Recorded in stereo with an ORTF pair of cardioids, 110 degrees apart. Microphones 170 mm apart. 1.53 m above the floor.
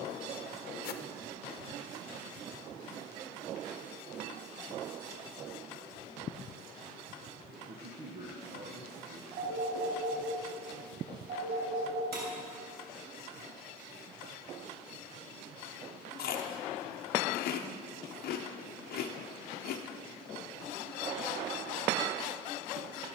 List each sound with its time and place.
0.8 s a whoosh: 60° left, 1.0 m
7.7 s a man speaking: 40° right, 1.7 m
9.4 s a phone ringing: 65° right, 5 m
12.1 s breaking glass: 65° right, 3.5 m
16.2 s chewing: 60° left, 0.9 m